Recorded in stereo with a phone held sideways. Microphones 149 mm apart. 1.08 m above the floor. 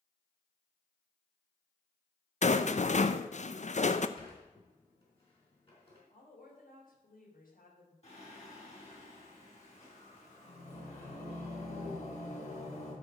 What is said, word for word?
All the Orthodox believers have the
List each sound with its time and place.
2.4 s a rattle: 55° left (ahead or behind), 0.6 m
4.2 s a sliding door: 40° left (ahead or behind), 4 m
6.1 s a woman speaking: 75° left (ahead or behind), 4.5 m
8.0 s singing: 50° left (ahead or behind), 5 m